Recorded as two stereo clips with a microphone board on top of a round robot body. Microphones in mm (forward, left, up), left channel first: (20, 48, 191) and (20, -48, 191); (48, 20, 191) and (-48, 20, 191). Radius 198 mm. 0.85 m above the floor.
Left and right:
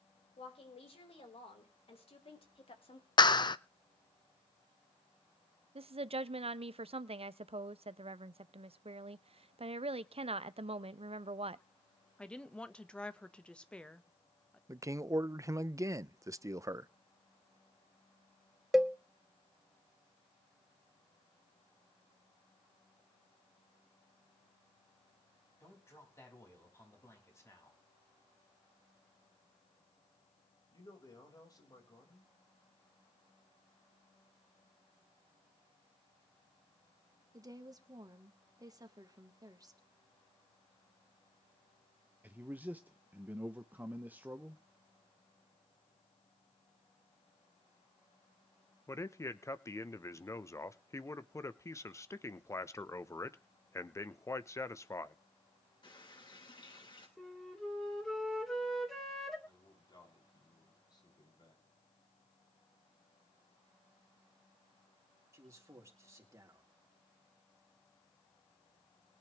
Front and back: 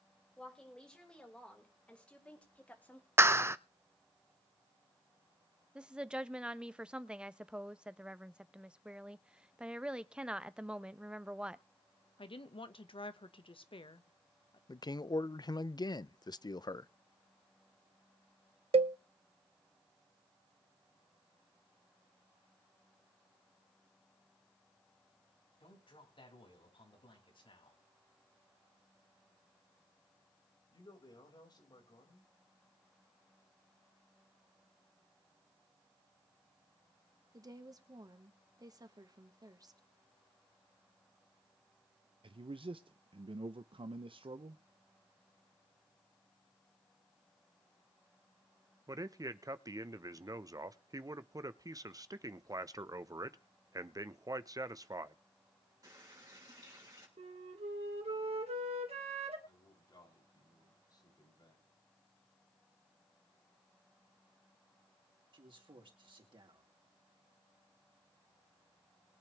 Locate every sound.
0.4 s a woman speaking: 80° left, 6 m; by 3.1 s 70° left, 2.5 m
3.2 s a clap: 120° left, 0.9 m
5.8 s a woman speaking: 100° right, 0.8 m
12.2 s a woman speaking: 10° left, 1.6 m
14.7 s a man speaking: 35° right, 0.7 m
18.7 s a cowbell: straight behind, 0.5 m
25.6 s a man speaking: 30° left, 6.5 m
30.7 s a man speaking: 40° left, 5.5 m
37.3 s a woman speaking: 135° right, 1.8 m
42.2 s a man speaking: 160° right, 0.8 m
48.9 s a man speaking: 140° left, 1.2 m
55.8 s a running tap: 125° left, 5.5 m
57.2 s a flute: 175° left, 3 m
59.5 s a man speaking: 45° left, 8.5 m
65.3 s a man speaking: 150° right, 3.5 m